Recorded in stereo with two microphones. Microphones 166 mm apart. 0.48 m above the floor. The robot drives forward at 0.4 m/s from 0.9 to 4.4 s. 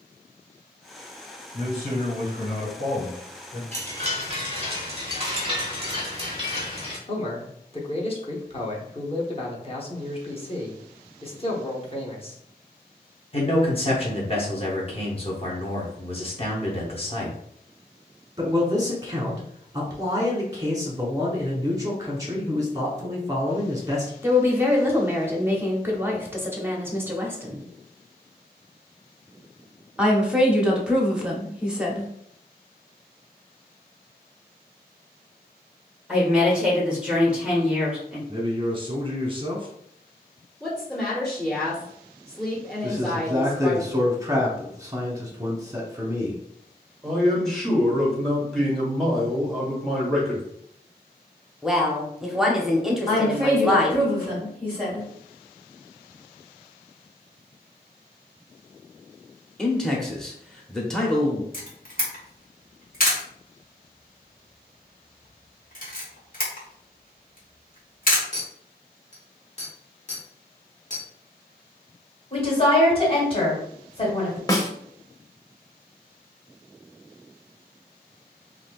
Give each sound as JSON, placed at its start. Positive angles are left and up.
{"t": 1.5, "sound": "a man speaking", "side_deg": 50, "distance_m": 1.9}
{"t": 3.7, "sound": "a chime", "side_deg": -45, "distance_m": 0.8}
{"t": 7.1, "sound": "a man speaking", "side_deg": 35, "distance_m": 0.8}
{"t": 13.3, "sound": "a man speaking", "side_deg": 35, "distance_m": 1.0}
{"t": 18.4, "sound": "a man speaking", "side_deg": -20, "distance_m": 1.0}
{"t": 24.2, "sound": "a woman speaking", "side_deg": -15, "distance_m": 0.7}
{"t": 30.0, "sound": "a woman speaking", "side_deg": -5, "distance_m": 0.7}
{"t": 36.1, "sound": "a woman speaking", "side_deg": -5, "distance_m": 1.6}
{"t": 38.3, "sound": "a man speaking", "side_deg": -30, "distance_m": 0.9}
{"t": 40.6, "sound": "a woman speaking", "side_deg": 5, "distance_m": 1.6}
{"t": 42.8, "sound": "a man speaking", "side_deg": -20, "distance_m": 0.7}
{"t": 47.0, "sound": "a man speaking", "side_deg": 0, "distance_m": 1.7}
{"t": 51.6, "sound": "a woman speaking", "side_deg": -5, "distance_m": 0.7}
{"t": 53.1, "sound": "a woman speaking", "side_deg": 10, "distance_m": 1.8}
{"t": 59.6, "sound": "a man speaking", "side_deg": 5, "distance_m": 0.7}
{"t": 61.5, "sound": "a camera shutter", "side_deg": 60, "distance_m": 1.2}
{"t": 68.3, "sound": "a clink", "side_deg": 45, "distance_m": 1.0}
{"t": 72.3, "sound": "a woman speaking", "side_deg": 35, "distance_m": 2.0}
{"t": 74.5, "sound": "a snare drum", "side_deg": 20, "distance_m": 0.5}